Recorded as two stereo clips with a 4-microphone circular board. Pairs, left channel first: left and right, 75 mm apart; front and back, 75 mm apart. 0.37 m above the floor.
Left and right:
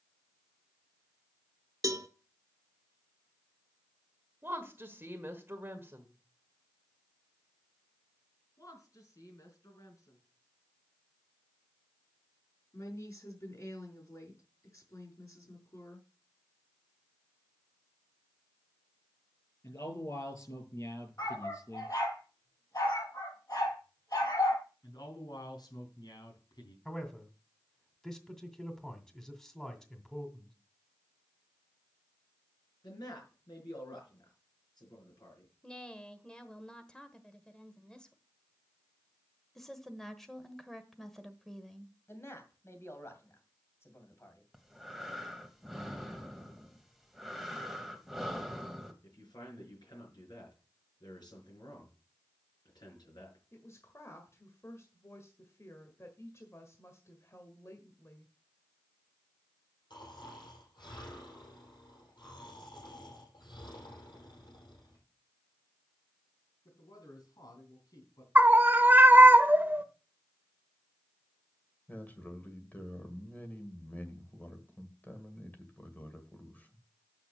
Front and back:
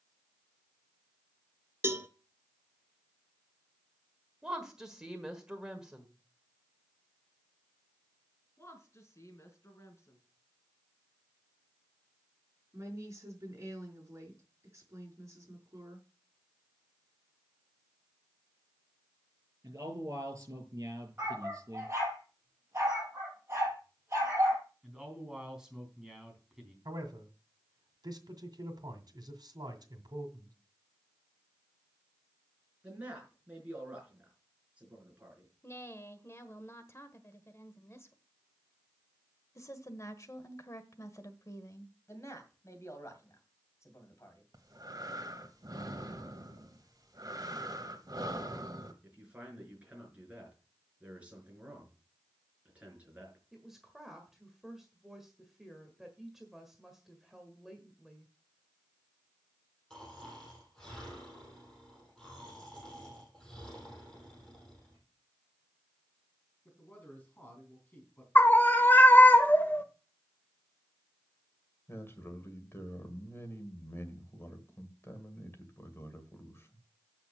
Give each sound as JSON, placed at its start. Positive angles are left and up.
{"t": 1.8, "sound": "a cowbell", "azimuth_deg": -130, "distance_m": 0.6}
{"t": 4.4, "sound": "a woman speaking", "azimuth_deg": -110, "distance_m": 1.5}
{"t": 8.6, "sound": "a woman speaking", "azimuth_deg": 50, "distance_m": 3.5}
{"t": 12.7, "sound": "a woman speaking", "azimuth_deg": 130, "distance_m": 4.5}
{"t": 19.6, "sound": "a man speaking", "azimuth_deg": 135, "distance_m": 6.5}
{"t": 21.2, "sound": "a dog barking", "azimuth_deg": 125, "distance_m": 4.0}
{"t": 24.8, "sound": "a man speaking", "azimuth_deg": 100, "distance_m": 4.0}
{"t": 26.9, "sound": "a man speaking", "azimuth_deg": 170, "distance_m": 2.0}
{"t": 32.8, "sound": "a man speaking", "azimuth_deg": 110, "distance_m": 4.5}
{"t": 35.6, "sound": "a woman speaking", "azimuth_deg": 15, "distance_m": 1.3}
{"t": 39.5, "sound": "a woman speaking", "azimuth_deg": 5, "distance_m": 1.2}
{"t": 42.1, "sound": "a man speaking", "azimuth_deg": 40, "distance_m": 2.5}
{"t": 44.5, "sound": "breathing", "azimuth_deg": 180, "distance_m": 1.4}
{"t": 49.0, "sound": "a man speaking", "azimuth_deg": 110, "distance_m": 5.0}
{"t": 53.5, "sound": "a woman speaking", "azimuth_deg": 100, "distance_m": 1.7}
{"t": 59.9, "sound": "snoring", "azimuth_deg": 85, "distance_m": 6.0}
{"t": 66.7, "sound": "a man speaking", "azimuth_deg": 65, "distance_m": 3.5}
{"t": 68.3, "sound": "a scream", "azimuth_deg": -40, "distance_m": 1.0}
{"t": 71.9, "sound": "a man speaking", "azimuth_deg": 35, "distance_m": 1.9}